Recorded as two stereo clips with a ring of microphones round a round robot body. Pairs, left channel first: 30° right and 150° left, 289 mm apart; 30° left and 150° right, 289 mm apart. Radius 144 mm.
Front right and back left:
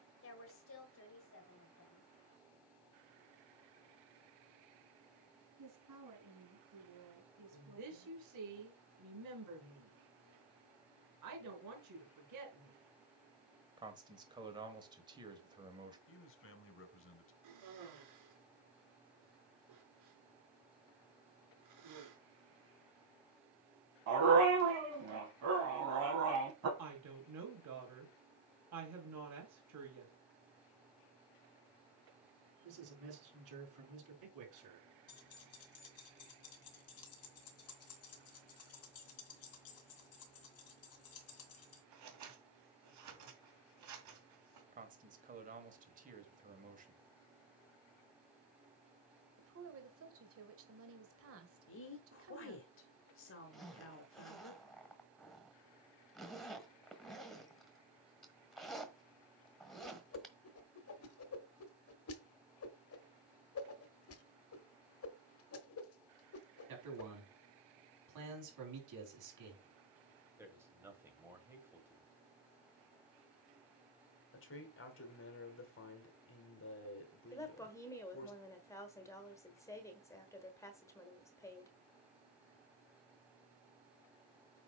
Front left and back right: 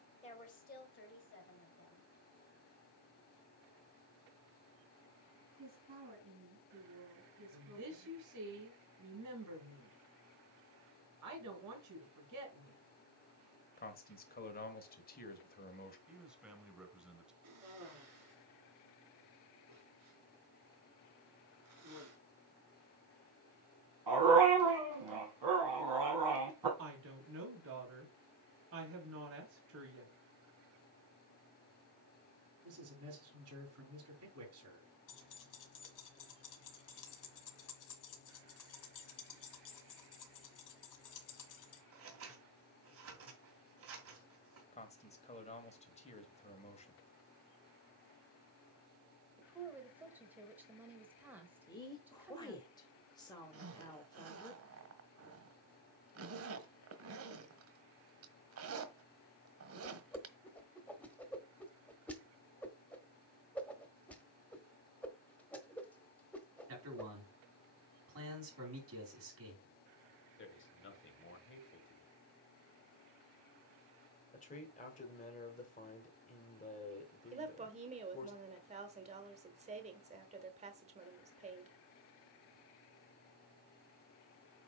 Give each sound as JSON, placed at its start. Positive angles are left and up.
{"t": 0.2, "sound": "a woman speaking", "azimuth_deg": -30, "distance_m": 1.9}
{"t": 5.6, "sound": "a woman speaking", "azimuth_deg": 150, "distance_m": 4.0}
{"t": 7.5, "sound": "a woman speaking", "azimuth_deg": 180, "distance_m": 4.0}
{"t": 13.8, "sound": "a man speaking", "azimuth_deg": 80, "distance_m": 1.5}
{"t": 16.1, "sound": "a man speaking", "azimuth_deg": -65, "distance_m": 1.3}
{"t": 17.4, "sound": "a cough", "azimuth_deg": 170, "distance_m": 4.5}
{"t": 24.1, "sound": "a dog barking", "azimuth_deg": -170, "distance_m": 3.5}
{"t": 26.8, "sound": "a woman speaking", "azimuth_deg": 175, "distance_m": 2.0}
{"t": 32.6, "sound": "a man speaking", "azimuth_deg": 170, "distance_m": 4.0}
{"t": 35.1, "sound": "keys jangling", "azimuth_deg": 10, "distance_m": 1.8}
{"t": 41.9, "sound": "scissors", "azimuth_deg": 170, "distance_m": 2.5}
{"t": 44.7, "sound": "a man speaking", "azimuth_deg": 95, "distance_m": 1.4}
{"t": 49.4, "sound": "a woman speaking", "azimuth_deg": 125, "distance_m": 1.5}
{"t": 51.7, "sound": "a woman speaking", "azimuth_deg": -40, "distance_m": 1.2}
{"t": 53.5, "sound": "a zipper", "azimuth_deg": -120, "distance_m": 1.1}
{"t": 59.8, "sound": "a whoosh", "azimuth_deg": -55, "distance_m": 1.0}
{"t": 66.7, "sound": "a man speaking", "azimuth_deg": 170, "distance_m": 3.5}
{"t": 70.4, "sound": "a man speaking", "azimuth_deg": 70, "distance_m": 1.7}
{"t": 74.3, "sound": "a man speaking", "azimuth_deg": -20, "distance_m": 1.9}
{"t": 77.3, "sound": "a woman speaking", "azimuth_deg": -100, "distance_m": 1.2}